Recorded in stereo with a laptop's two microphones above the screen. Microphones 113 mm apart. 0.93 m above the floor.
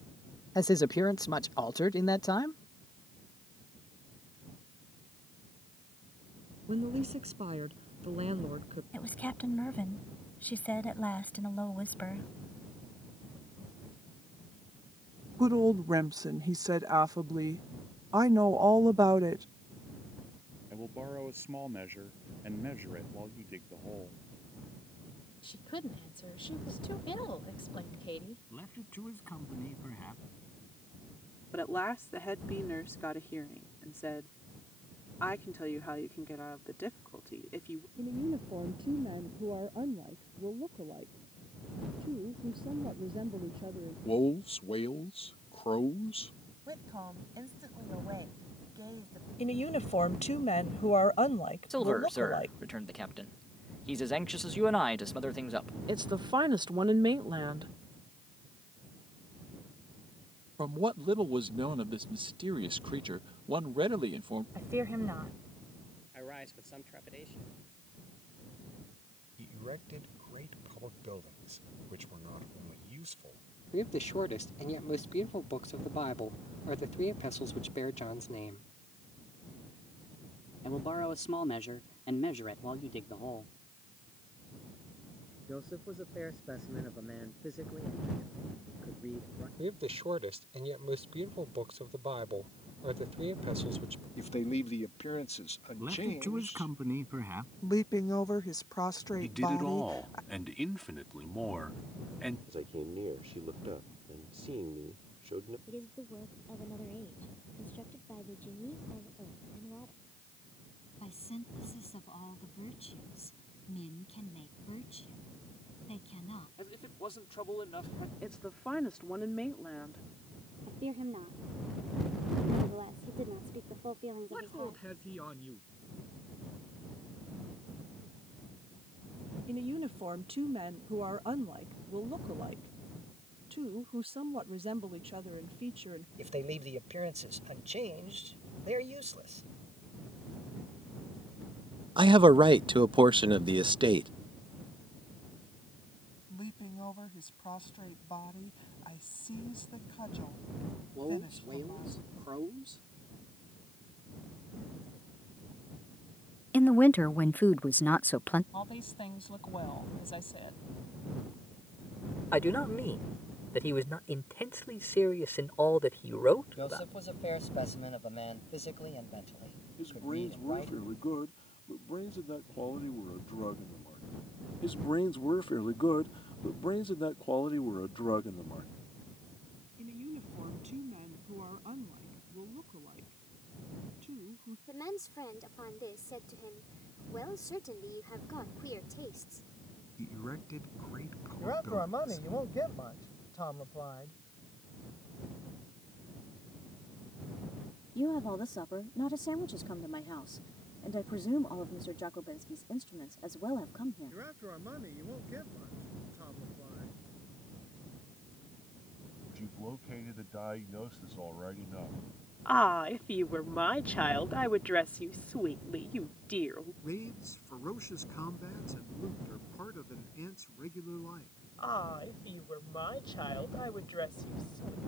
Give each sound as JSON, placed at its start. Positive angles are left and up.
{"t": 0.6, "sound": "a man speaking", "side_deg": 35}
{"t": 6.7, "sound": "a woman speaking", "side_deg": -70}
{"t": 8.9, "sound": "a woman speaking", "side_deg": 15}
{"t": 15.4, "sound": "a woman speaking", "side_deg": -35}
{"t": 20.7, "sound": "a man speaking", "side_deg": -20}
{"t": 25.4, "sound": "a woman speaking", "side_deg": 45}
{"t": 28.5, "sound": "a man speaking", "side_deg": 15}
{"t": 31.5, "sound": "a woman speaking", "side_deg": 20}
{"t": 38.0, "sound": "a woman speaking", "side_deg": -45}
{"t": 44.0, "sound": "a man speaking", "side_deg": 55}
{"t": 46.7, "sound": "a woman speaking", "side_deg": -35}
{"t": 49.4, "sound": "a woman speaking", "side_deg": 85}
{"t": 51.7, "sound": "a man speaking", "side_deg": 5}
{"t": 55.9, "sound": "a woman speaking", "side_deg": -40}
{"t": 60.6, "sound": "a man speaking", "side_deg": -45}
{"t": 64.5, "sound": "a woman speaking", "side_deg": -25}
{"t": 66.1, "sound": "a man speaking", "side_deg": 5}
{"t": 69.4, "sound": "a man speaking", "side_deg": -80}
{"t": 73.7, "sound": "a man speaking", "side_deg": 75}
{"t": 80.6, "sound": "a man speaking", "side_deg": 70}
{"t": 85.5, "sound": "a man speaking", "side_deg": -5}
{"t": 89.6, "sound": "a man speaking", "side_deg": -60}
{"t": 94.2, "sound": "a man speaking", "side_deg": 65}
{"t": 95.8, "sound": "a man speaking", "side_deg": -20}
{"t": 97.6, "sound": "a woman speaking", "side_deg": 30}
{"t": 99.2, "sound": "a man speaking", "side_deg": 0}
{"t": 102.5, "sound": "a man speaking", "side_deg": -65}
{"t": 105.7, "sound": "a woman speaking", "side_deg": 15}
{"t": 111.0, "sound": "a woman speaking", "side_deg": 65}
{"t": 116.6, "sound": "a man speaking", "side_deg": 55}
{"t": 118.2, "sound": "a woman speaking", "side_deg": 5}
{"t": 120.7, "sound": "a woman speaking", "side_deg": -80}
{"t": 124.3, "sound": "a man speaking", "side_deg": 10}
{"t": 129.5, "sound": "a woman speaking", "side_deg": -55}
{"t": 136.2, "sound": "a man speaking", "side_deg": -80}
{"t": 142.0, "sound": "a man speaking", "side_deg": -45}
{"t": 146.3, "sound": "a woman speaking", "side_deg": 50}
{"t": 150.9, "sound": "a man speaking", "side_deg": -45}
{"t": 156.5, "sound": "a woman speaking", "side_deg": 15}
{"t": 158.5, "sound": "a woman speaking", "side_deg": 55}
{"t": 162.3, "sound": "a man speaking", "side_deg": 20}
{"t": 166.6, "sound": "a man speaking", "side_deg": 70}
{"t": 169.8, "sound": "a man speaking", "side_deg": 70}
{"t": 174.6, "sound": "a man speaking", "side_deg": 50}
{"t": 179.8, "sound": "a woman speaking", "side_deg": -80}
{"t": 184.7, "sound": "a woman speaking", "side_deg": 30}
{"t": 190.0, "sound": "a man speaking", "side_deg": 25}
{"t": 191.4, "sound": "a man speaking", "side_deg": 35}
{"t": 197.9, "sound": "a woman speaking", "side_deg": 40}
{"t": 204.1, "sound": "a man speaking", "side_deg": -25}
{"t": 209.3, "sound": "a man speaking", "side_deg": 0}
{"t": 212.4, "sound": "a woman speaking", "side_deg": 10}
{"t": 216.8, "sound": "a man speaking", "side_deg": 25}
{"t": 221.6, "sound": "a woman speaking", "side_deg": 40}